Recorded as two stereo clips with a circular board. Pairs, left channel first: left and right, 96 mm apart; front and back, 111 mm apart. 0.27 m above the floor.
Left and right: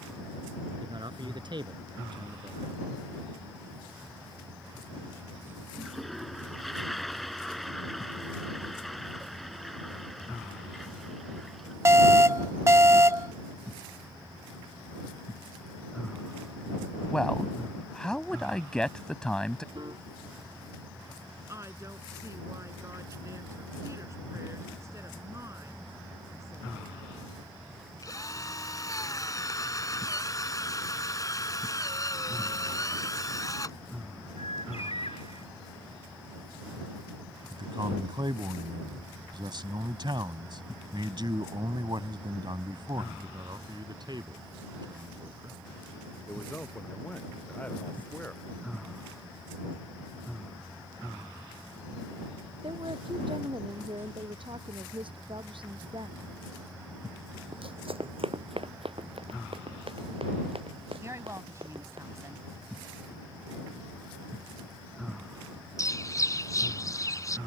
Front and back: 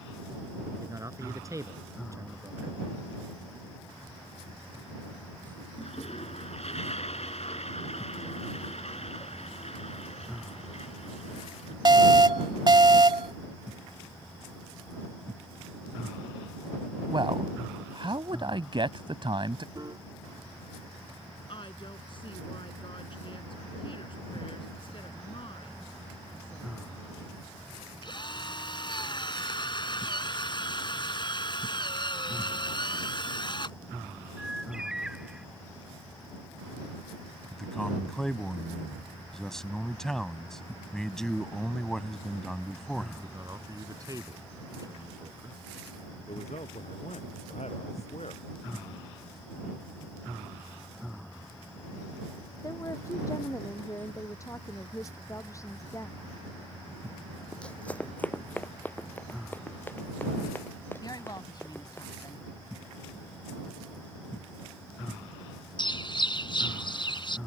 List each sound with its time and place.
0.8 s a man speaking: 120° right
5.8 s a toilet flushing: straight ahead
11.8 s an alarm: 145° right
17.1 s a man speaking: 170° left
19.8 s a piano: 130° right
21.5 s a woman speaking: 35° right
28.0 s a drill: 40° left
34.4 s a bird: 95° left
37.5 s a man speaking: 85° right
43.2 s a man speaking: 125° right
46.3 s a man speaking: 15° left
52.6 s a woman speaking: 60° right
57.5 s running footsteps: 80° right; by 62.0 s 70° right
61.0 s a woman speaking: 40° right
65.8 s a bird: 40° left